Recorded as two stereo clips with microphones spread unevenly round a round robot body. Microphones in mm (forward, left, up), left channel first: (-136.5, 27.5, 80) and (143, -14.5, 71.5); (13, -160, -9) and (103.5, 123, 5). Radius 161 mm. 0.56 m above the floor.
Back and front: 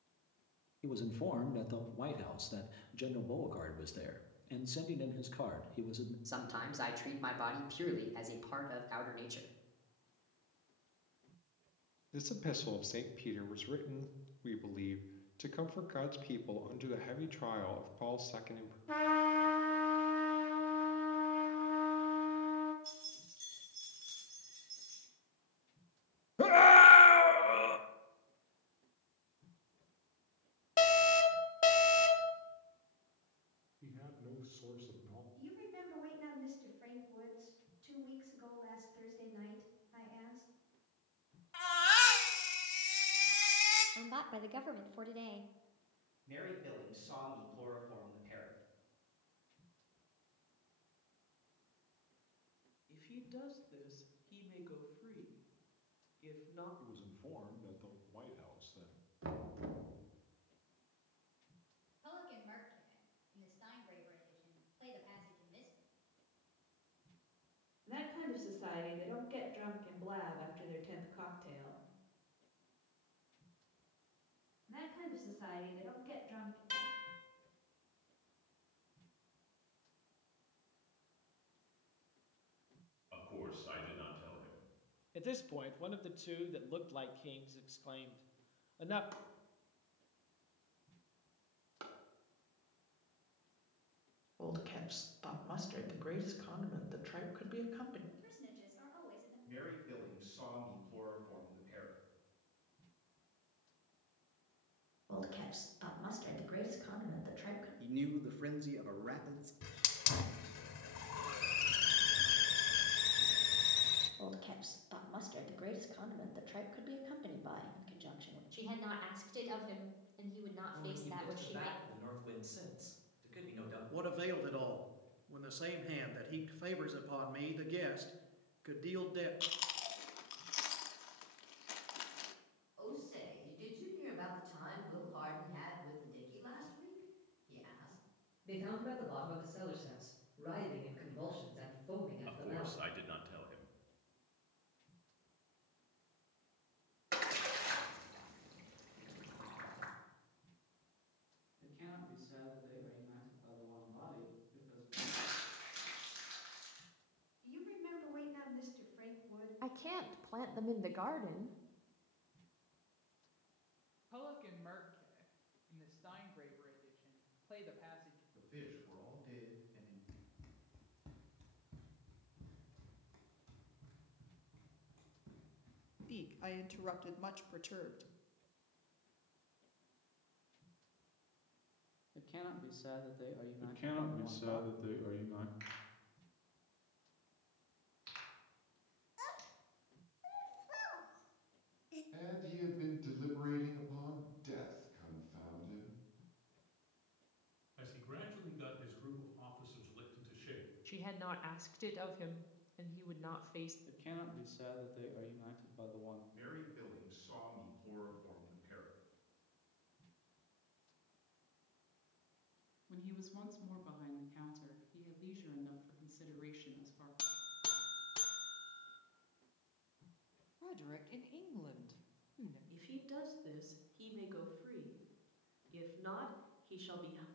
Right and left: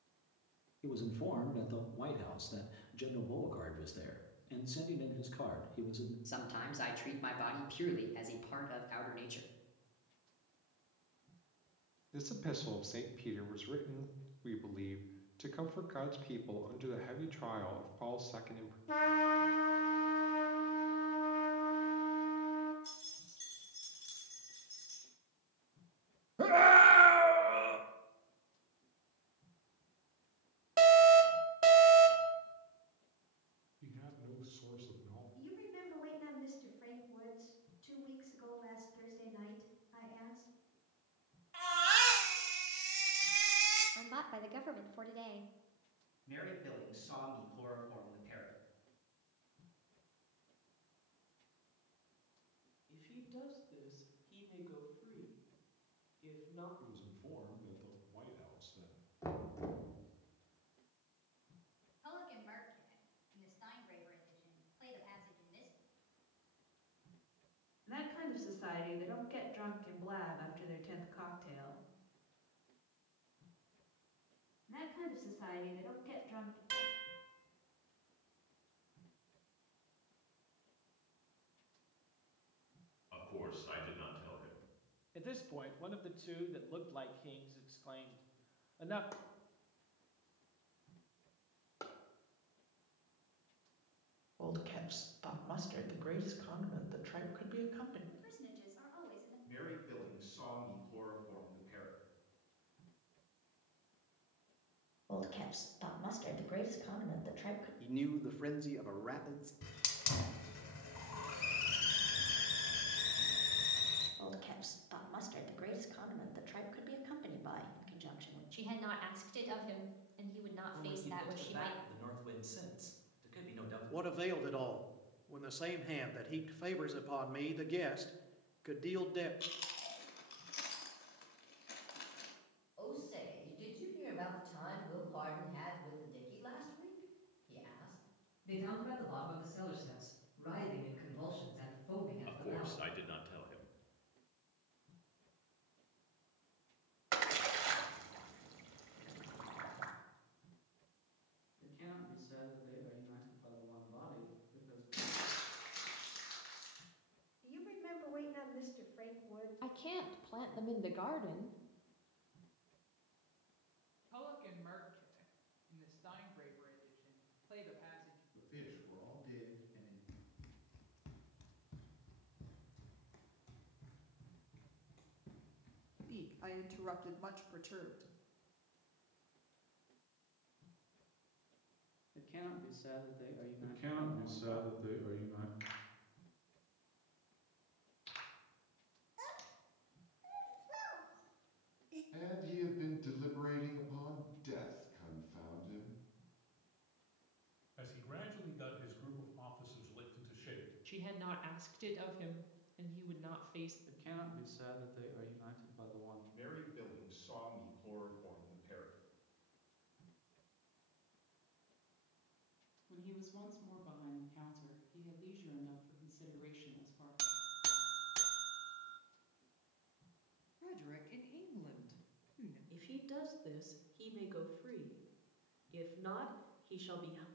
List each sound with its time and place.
0.8 s a man speaking: 145° right, 0.7 m
6.2 s a man speaking: 75° right, 1.3 m
12.1 s a man speaking: 165° left, 0.7 m
18.9 s a trumpet: 105° right, 1.2 m
22.8 s keys jangling: 55° right, 4.5 m
26.4 s a scream: 130° left, 0.7 m
30.8 s an alarm: 125° left, 1.1 m
33.8 s a man speaking: 70° left, 1.7 m
35.4 s a woman speaking: 60° right, 4 m
41.5 s a baby crying: 135° left, 1.4 m
44.0 s a woman speaking: 15° left, 0.7 m
46.3 s a man speaking: 70° right, 3.5 m
52.9 s a woman speaking: 160° right, 1.3 m
56.8 s a man speaking: 90° left, 1.2 m
59.2 s knocking: 30° right, 1.0 m
62.0 s a woman speaking: 80° right, 3 m
67.9 s a woman speaking: 80° right, 2.5 m
74.7 s a woman speaking: 85° right, 3.5 m
76.7 s a guitar: 55° left, 3 m
83.1 s a man speaking: 70° right, 4.5 m
85.2 s a man speaking: straight behind, 0.6 m
89.1 s chopping: 30° right, 1.2 m
94.4 s a woman speaking: 80° left, 2.0 m
98.1 s a woman speaking: 70° right, 2.5 m
99.5 s a man speaking: 75° right, 4.5 m
105.1 s a woman speaking: 45° right, 2.5 m
107.8 s a man speaking: 25° right, 1.0 m
109.6 s a hiss: 155° right, 0.8 m
114.2 s a woman speaking: 60° left, 1.4 m
118.5 s a woman speaking: 65° left, 1.9 m
120.7 s a man speaking: 40° left, 2.5 m
123.9 s a man speaking: 20° right, 1.0 m
129.4 s chewing: 170° right, 0.5 m
132.8 s a woman speaking: 35° right, 3.5 m
138.4 s a man speaking: 95° right, 3 m
142.3 s a man speaking: 55° right, 1.0 m
147.1 s a splash: 50° left, 1.2 m
151.6 s a man speaking: 55° right, 4.5 m
154.9 s crumpling: 50° right, 3 m
157.4 s a woman speaking: 25° right, 2.5 m
159.6 s a woman speaking: 70° right, 0.6 m
164.1 s a woman speaking: 75° left, 1.0 m
168.3 s a man speaking: 55° right, 3.5 m
170.1 s running footsteps: 145° right, 0.6 m; by 176.9 s 45° right, 3.5 m
176.1 s a woman speaking: 150° left, 0.7 m
182.2 s a man speaking: 125° right, 0.9 m
183.6 s a man speaking: 120° left, 1.1 m
185.6 s a pop: 35° right, 3 m
189.2 s a child speaking: 140° left, 1.3 m
192.1 s a man speaking: 85° right, 3.5 m
197.8 s a man speaking: 30° right, 3 m
200.8 s a woman speaking: 100° left, 0.9 m
203.9 s a man speaking: 110° left, 1.1 m
206.3 s a man speaking: 40° right, 2.5 m
212.9 s a woman speaking: 165° right, 1.3 m
217.2 s a buzzer: 100° left, 0.5 m
220.6 s a woman speaking: 125° right, 0.8 m
222.7 s a woman speaking: 25° left, 1.5 m